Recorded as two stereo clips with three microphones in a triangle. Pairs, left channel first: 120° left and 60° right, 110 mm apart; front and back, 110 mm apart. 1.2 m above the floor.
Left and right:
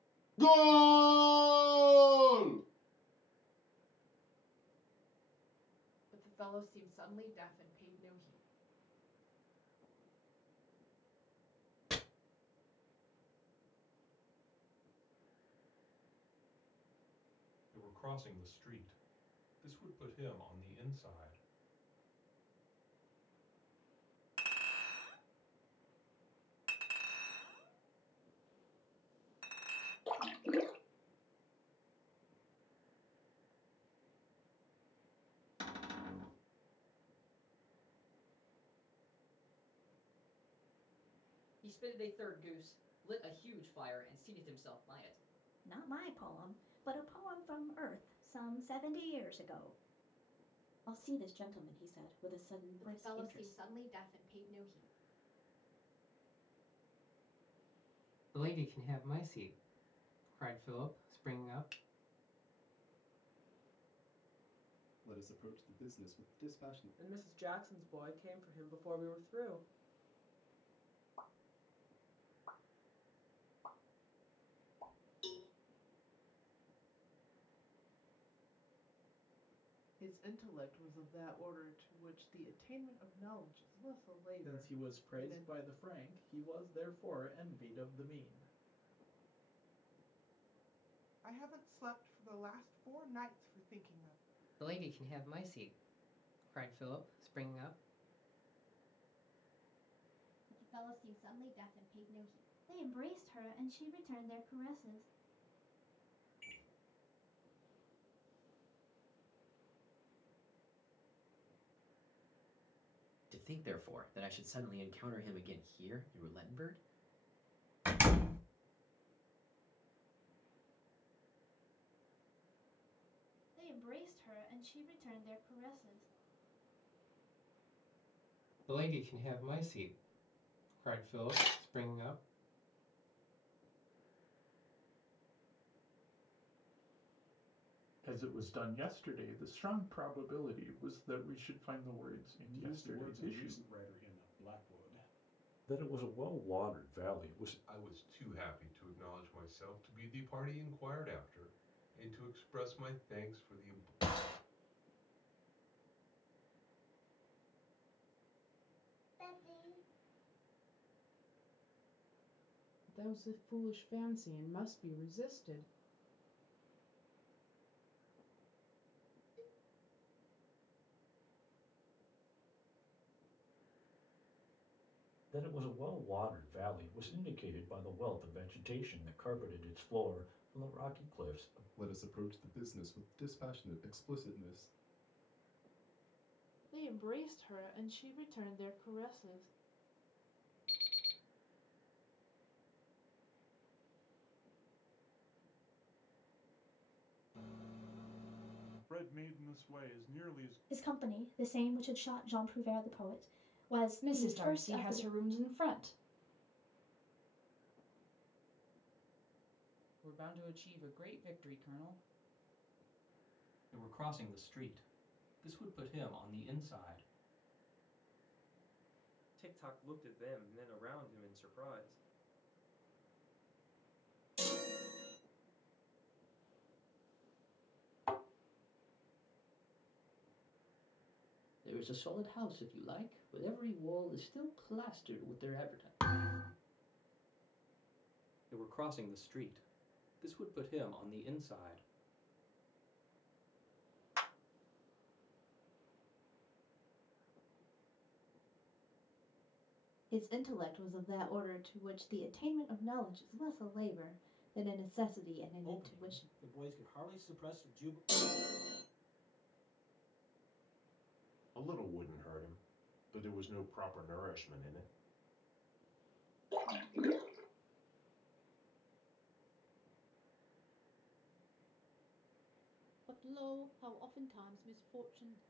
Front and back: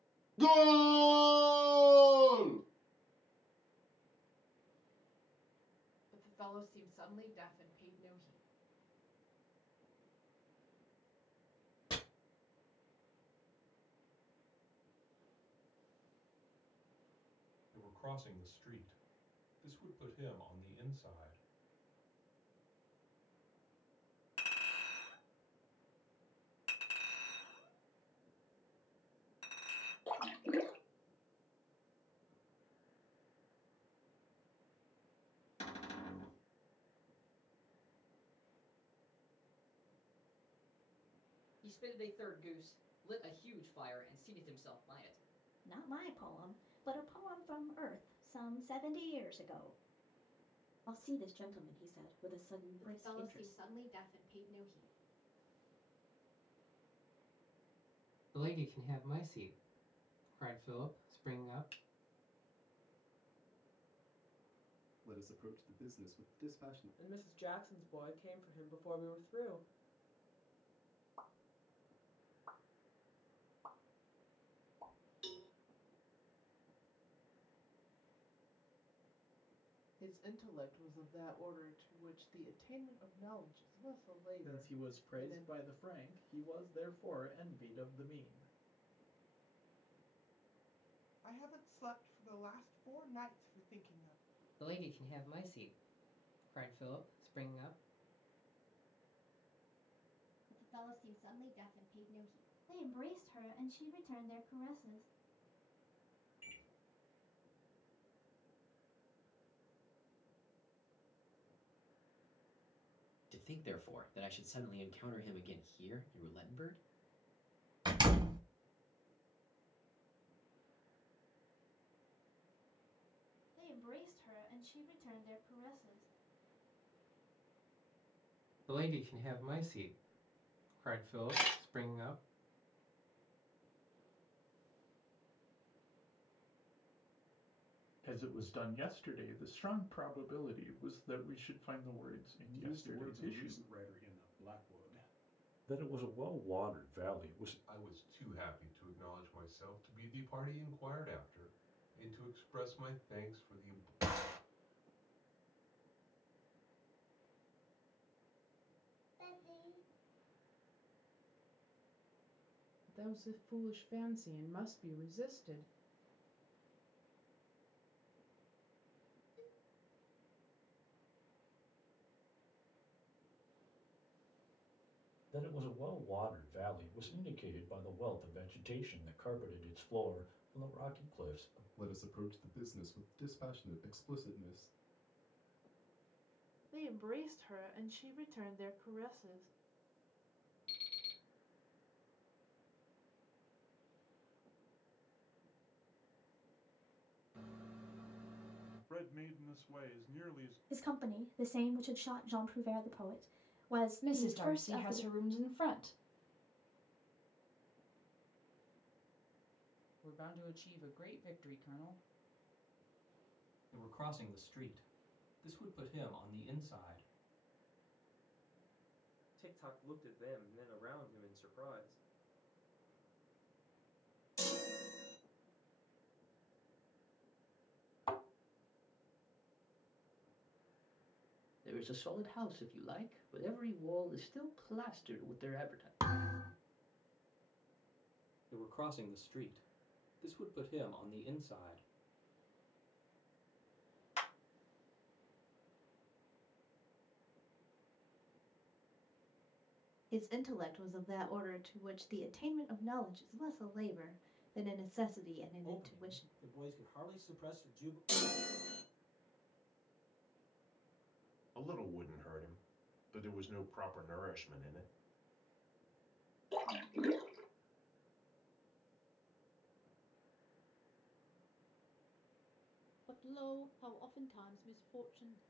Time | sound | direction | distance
0.4 | a shout | 100° left | 0.6 m
6.1 | a woman speaking | 55° left | 1.4 m
11.9 | chopping | 30° left | 1.3 m
17.7 | a man speaking | 40° left | 1.9 m
24.4 | a clink | 20° right | 1.3 m
30.1 | a splash | 50° left | 0.5 m
35.6 | a cupboard door | 20° right | 1.3 m
41.6 | a man speaking | 50° left | 1.4 m
45.6 | a woman speaking | 50° left | 1.0 m
50.9 | a woman speaking | 65° left | 1.0 m
52.8 | a woman speaking | 30° left | 1.9 m
58.3 | a man speaking | 45° left | 1.8 m
61.7 | a finger snap | 25° left | 0.7 m
65.0 | a man speaking | 115° left | 1.0 m
67.0 | a woman speaking | 10° right | 0.9 m
71.2 | a pop | 115° left | 1.1 m
75.2 | a cowbell | 100° left | 1.2 m
80.0 | a woman speaking | 45° left | 1.2 m
84.4 | a man speaking | 45° left | 1.0 m
91.2 | a woman speaking | 15° left | 1.0 m
94.6 | a man speaking | 30° left | 0.9 m
100.5 | a woman speaking | 20° right | 1.7 m
102.7 | a woman speaking | 55° left | 1.5 m
106.4 | a microwave | 30° left | 1.9 m
113.3 | a man speaking | 10° left | 0.9 m
117.8 | a door slam | 130° right | 0.7 m
123.6 | a woman speaking | 40° left | 2.0 m
128.7 | a man speaking | 110° left | 1.1 m
131.3 | a camera shutter | 75° left | 1.4 m
138.0 | a man speaking | 5° right | 1.6 m
142.5 | a man speaking | 115° left | 0.9 m
145.7 | a man speaking | 145° left | 0.6 m
147.7 | a man speaking | 40° left | 1.8 m
154.0 | a gunshot | 135° left | 0.7 m
159.2 | a child speaking | 40° left | 1.9 m
162.9 | a woman speaking | 120° left | 0.6 m
169.4 | a cowbell | 40° left | 1.9 m
175.3 | a man speaking | 10° left | 1.5 m
181.8 | a man speaking | 35° left | 1.9 m
186.7 | a woman speaking | 115° left | 0.6 m
190.7 | an alarm clock | 10° left | 1.5 m
197.3 | a microwave | 100° left | 0.9 m
198.9 | a man speaking | 60° left | 0.7 m
200.7 | a woman speaking | 110° left | 0.9 m
204.0 | a woman speaking | 35° right | 0.8 m
210.0 | a woman speaking | 45° right | 0.8 m
213.7 | a man speaking | 40° left | 2.0 m
219.4 | a man speaking | 35° left | 0.8 m
224.4 | a chime | 60° right | 0.8 m
228.1 | a thud | 35° left | 2 m
231.7 | a man speaking | 80° left | 0.9 m
236.0 | a thud | 170° right | 0.6 m
238.5 | a man speaking | 30° left | 1.3 m
244.2 | a clap | 10° left | 1.1 m
250.1 | a woman speaking | 95° left | 0.8 m
255.6 | a man speaking | 45° left | 1.9 m
258.1 | a chime | 75° left | 1.1 m
261.6 | a man speaking | 85° left | 1.0 m
266.5 | a splash | 90° right | 0.8 m
273.1 | a woman speaking | 30° right | 0.6 m